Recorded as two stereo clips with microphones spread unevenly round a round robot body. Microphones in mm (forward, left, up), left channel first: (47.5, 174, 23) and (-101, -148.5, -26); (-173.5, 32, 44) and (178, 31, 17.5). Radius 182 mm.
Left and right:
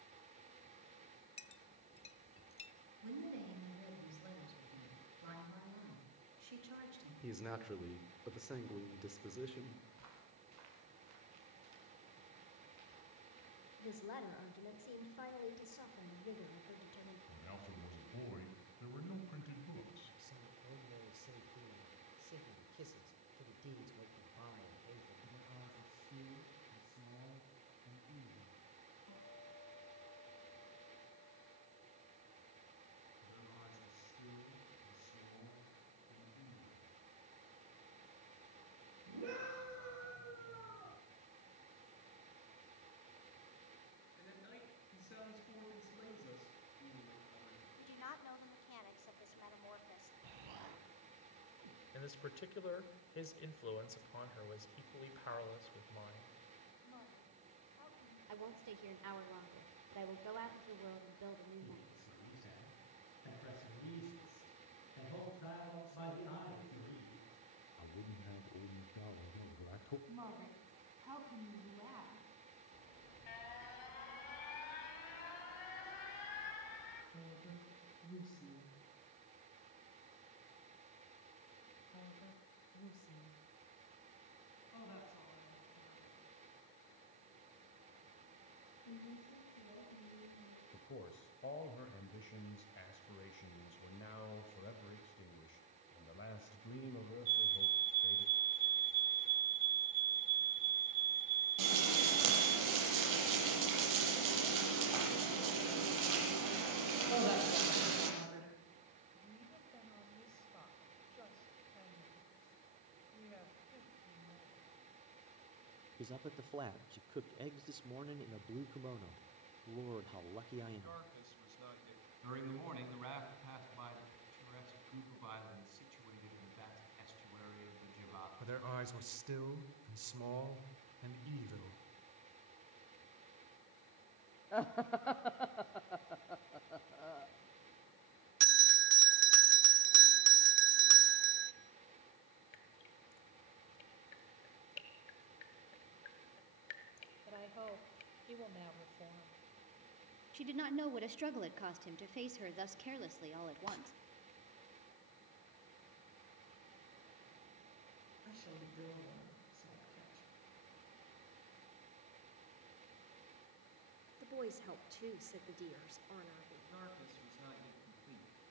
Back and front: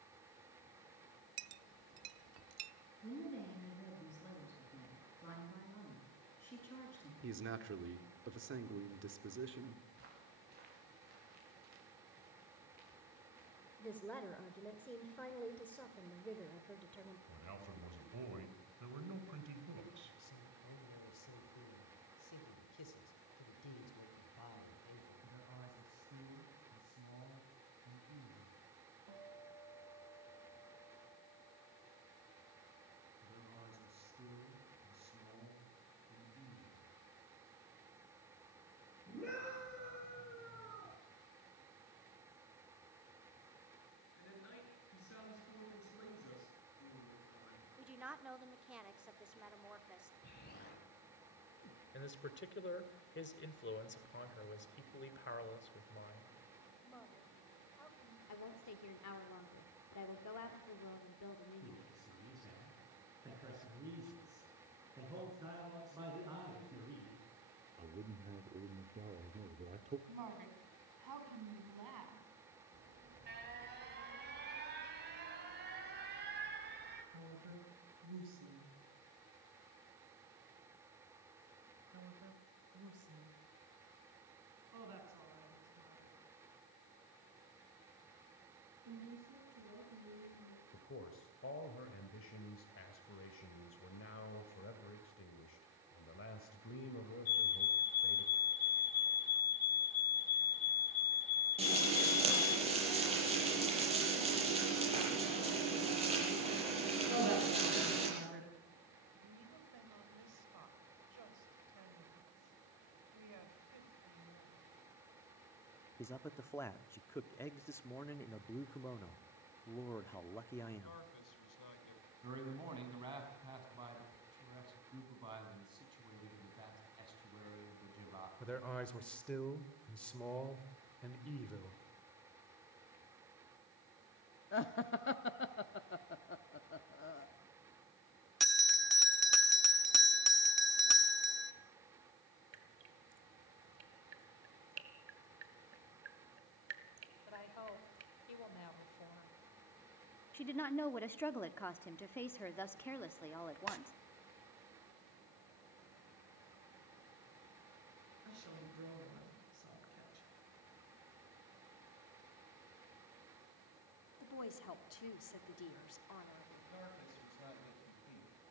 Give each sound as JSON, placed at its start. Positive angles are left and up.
{"t": 1.4, "sound": "a clink", "azimuth_deg": -10, "distance_m": 0.7}
{"t": 3.0, "sound": "a woman speaking", "azimuth_deg": -95, "distance_m": 8.5}
{"t": 7.2, "sound": "a man speaking", "azimuth_deg": -35, "distance_m": 1.6}
{"t": 9.9, "sound": "footsteps", "azimuth_deg": -65, "distance_m": 7.0}
{"t": 13.8, "sound": "a woman speaking", "azimuth_deg": 95, "distance_m": 1.8}
{"t": 17.3, "sound": "a man speaking", "azimuth_deg": 30, "distance_m": 3.0}
{"t": 20.0, "sound": "a man speaking", "azimuth_deg": -155, "distance_m": 2.5}
{"t": 25.2, "sound": "a man speaking", "azimuth_deg": -50, "distance_m": 3.0}
{"t": 29.1, "sound": "a guitar", "azimuth_deg": 20, "distance_m": 5.5}
{"t": 33.2, "sound": "a man speaking", "azimuth_deg": 75, "distance_m": 6.5}
{"t": 39.1, "sound": "a scream", "azimuth_deg": -90, "distance_m": 8.0}
{"t": 44.2, "sound": "a man speaking", "azimuth_deg": 125, "distance_m": 9.5}
{"t": 47.8, "sound": "a woman speaking", "azimuth_deg": 80, "distance_m": 1.7}
{"t": 50.2, "sound": "an explosion", "azimuth_deg": -115, "distance_m": 2.5}
{"t": 51.9, "sound": "a man speaking", "azimuth_deg": 120, "distance_m": 2.0}
{"t": 56.8, "sound": "a woman speaking", "azimuth_deg": 95, "distance_m": 3.5}
{"t": 58.3, "sound": "a woman speaking", "azimuth_deg": -135, "distance_m": 1.2}
{"t": 61.6, "sound": "a man speaking", "azimuth_deg": 80, "distance_m": 7.5}
{"t": 67.8, "sound": "a man speaking", "azimuth_deg": 60, "distance_m": 1.2}
{"t": 70.1, "sound": "a woman speaking", "azimuth_deg": -35, "distance_m": 5.5}
{"t": 72.7, "sound": "an alarm", "azimuth_deg": 60, "distance_m": 5.5}
{"t": 77.1, "sound": "a woman speaking", "azimuth_deg": -15, "distance_m": 8.0}
{"t": 81.9, "sound": "a woman speaking", "azimuth_deg": 45, "distance_m": 2.5}
{"t": 84.7, "sound": "a woman speaking", "azimuth_deg": 30, "distance_m": 5.5}
{"t": 88.8, "sound": "a woman speaking", "azimuth_deg": 45, "distance_m": 8.5}
{"t": 90.7, "sound": "a man speaking", "azimuth_deg": 125, "distance_m": 2.0}
{"t": 97.2, "sound": "a fire alarm", "azimuth_deg": -170, "distance_m": 3.0}
{"t": 101.6, "sound": "frying", "azimuth_deg": -75, "distance_m": 9.5}
{"t": 107.1, "sound": "a woman speaking", "azimuth_deg": -65, "distance_m": 7.5}
{"t": 109.2, "sound": "a woman speaking", "azimuth_deg": -25, "distance_m": 3.0}
{"t": 116.0, "sound": "a man speaking", "azimuth_deg": -100, "distance_m": 0.6}
{"t": 120.7, "sound": "a man speaking", "azimuth_deg": -145, "distance_m": 2.5}
{"t": 122.2, "sound": "a man speaking", "azimuth_deg": -75, "distance_m": 4.5}
{"t": 128.4, "sound": "a man speaking", "azimuth_deg": -90, "distance_m": 1.8}
{"t": 134.5, "sound": "laughter", "azimuth_deg": 165, "distance_m": 0.7}
{"t": 138.4, "sound": "a bell", "azimuth_deg": -85, "distance_m": 0.9}
{"t": 142.5, "sound": "dripping", "azimuth_deg": 50, "distance_m": 2.0}
{"t": 147.3, "sound": "a woman speaking", "azimuth_deg": 175, "distance_m": 1.9}
{"t": 150.3, "sound": "a woman speaking", "azimuth_deg": -95, "distance_m": 0.8}
{"t": 153.7, "sound": "a drawer", "azimuth_deg": -35, "distance_m": 1.1}
{"t": 158.2, "sound": "a woman speaking", "azimuth_deg": -50, "distance_m": 6.5}
{"t": 164.2, "sound": "a woman speaking", "azimuth_deg": -160, "distance_m": 1.2}
{"t": 166.6, "sound": "a man speaking", "azimuth_deg": -170, "distance_m": 4.0}